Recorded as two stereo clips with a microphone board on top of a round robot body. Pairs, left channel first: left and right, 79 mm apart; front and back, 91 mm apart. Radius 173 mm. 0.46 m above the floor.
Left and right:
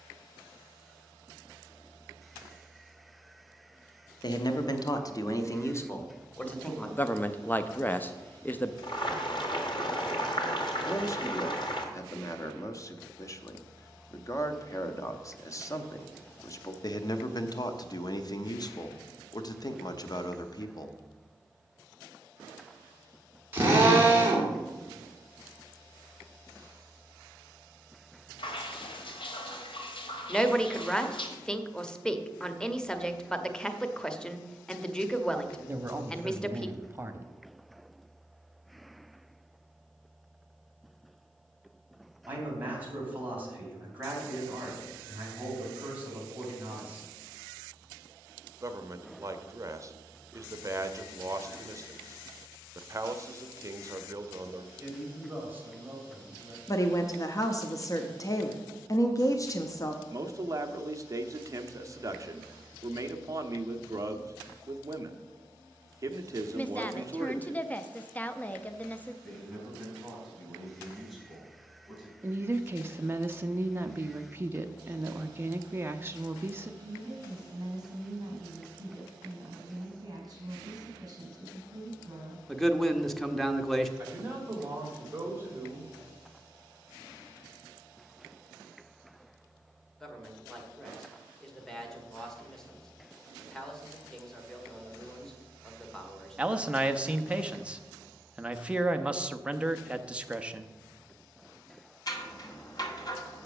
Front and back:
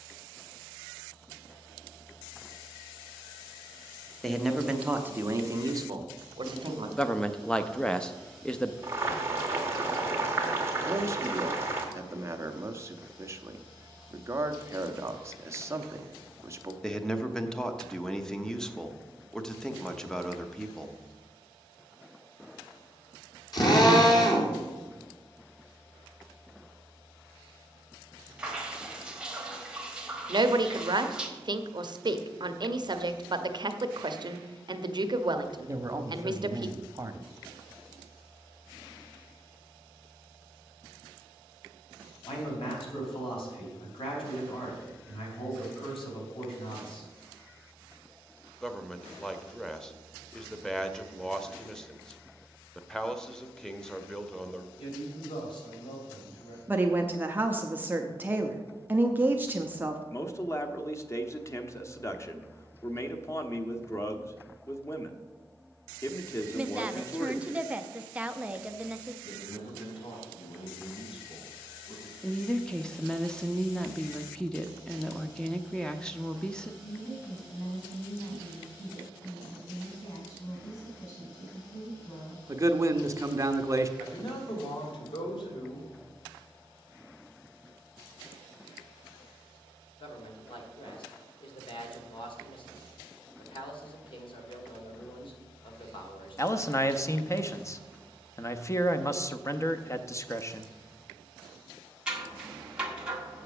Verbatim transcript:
They had never been taught to do anything useful or to think much. Government-like dress is the... Those who look at the matter most superficially regard paradox as something which... They had never been taught to do anything useful or to think much about other people. Nobody could write, think, or speak on any subject but the Catholic question and the Duke of Wellington there were only and Mister P. Parties. I am a master of philosophy, a graduate of art, and I hold the purse of a Fortunatus. Government-like dress is the badge of lost innocence. The palaces of kings are built on the... But he went to the house of a certain tailor and engaged himself. Most elaborately staged attempts at seduction were made upon me with drugs, with women. Hypnotism Miss Abbott turned to divest the stout leg of the necessity. In either case, the medicine need not be repeated, and the organic reaction will be sufficient. A good wind has come down the glacier. It now belongs to those who... Government-like dress is the badge of lost innocence. The palaces of kings are built on the ruins of the bowers. Alice and I have seen patients, and I fear I must surrender at discretion.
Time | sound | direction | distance
4.2 | a man speaking | 85° left | 1.2 m
7.0 | a man speaking | 65° left | 0.7 m
8.8 | boiling | 115° left | 1.7 m
10.8 | a man speaking | 130° left | 1.0 m
16.8 | a man speaking | 80° left | 1.1 m
23.5 | a drill | 30° right | 2.5 m
28.4 | dripping | 100° left | 1.1 m
30.3 | a woman speaking | 170° left | 1.0 m
35.7 | a man speaking | 140° right | 1.0 m
42.3 | a man speaking | 20° right | 3.5 m
48.6 | a man speaking | 80° right | 1.2 m
54.8 | a man speaking | 25° right | 3 m
56.7 | a woman speaking | 120° left | 0.9 m
60.1 | a man speaking | 50° right | 1.2 m
66.5 | a woman speaking | 125° left | 0.8 m
69.2 | a man speaking | straight ahead | 5 m
72.2 | a woman speaking | 70° right | 0.8 m
76.8 | a woman speaking | 45° right | 4.5 m
82.5 | a man speaking | 175° left | 1.0 m
84.0 | a man speaking | 30° right | 2.5 m
90.0 | a man speaking | 5° left | 2 m
96.4 | a man speaking | 25° right | 0.9 m
102.1 | scissors | 100° left | 1.9 m